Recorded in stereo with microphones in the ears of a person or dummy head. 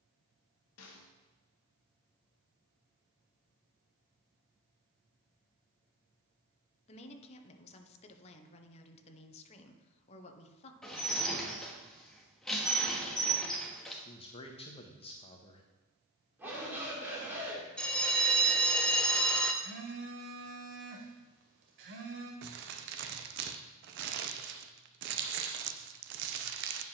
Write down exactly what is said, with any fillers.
The main encampment was on a spit of land running out into the main stream, or what we thought. Seems very timid, this father.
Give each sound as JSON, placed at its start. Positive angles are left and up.
{"t": 0.8, "sound": "a snare drum", "side_deg": 85, "distance_m": 1.4}
{"t": 6.9, "sound": "a woman speaking", "side_deg": 35, "distance_m": 1.0}
{"t": 10.8, "sound": "dishes clattering", "side_deg": 0, "distance_m": 1.3}
{"t": 14.1, "sound": "a man speaking", "side_deg": 40, "distance_m": 1.2}
{"t": 16.4, "sound": "a shout", "side_deg": -15, "distance_m": 3.5}
{"t": 17.8, "sound": "a bell", "side_deg": 10, "distance_m": 0.6}
{"t": 19.6, "sound": "a phone buzzing", "side_deg": -60, "distance_m": 1.9}
{"t": 22.4, "sound": "crumpling", "side_deg": -55, "distance_m": 0.7}